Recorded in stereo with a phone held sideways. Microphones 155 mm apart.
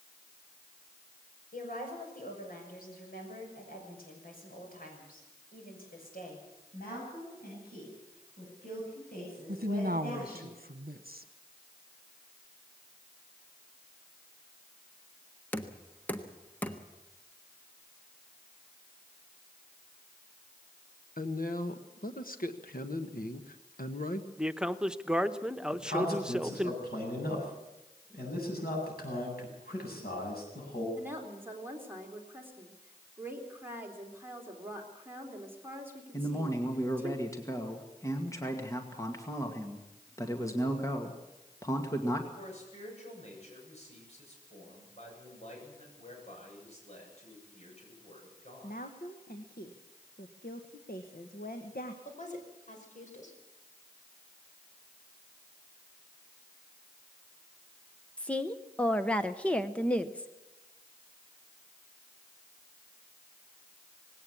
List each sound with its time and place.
1.5 s a woman speaking: 70° left (ahead or behind), 7 m
6.7 s a woman speaking: 75° left (ahead or behind), 9 m
9.5 s a woman speaking: 65° right (ahead or behind), 1.2 m
15.5 s knocking: 10° left (ahead or behind), 1.3 m
21.2 s a woman speaking: 65° left (ahead or behind), 1.3 m
24.4 s a man speaking: 5° right (ahead or behind), 0.8 m
25.7 s a man speaking: 85° left, 8.5 m
31.0 s a woman speaking: 15° right (ahead or behind), 3.5 m
36.1 s a man speaking: 20° left (ahead or behind), 2 m
42.4 s a man speaking: 45° left (ahead or behind), 8 m
48.6 s a woman speaking: 70° left (ahead or behind), 1.5 m
52.0 s a woman speaking: 50° left (ahead or behind), 5 m
58.2 s a woman speaking: 10° left (ahead or behind), 0.8 m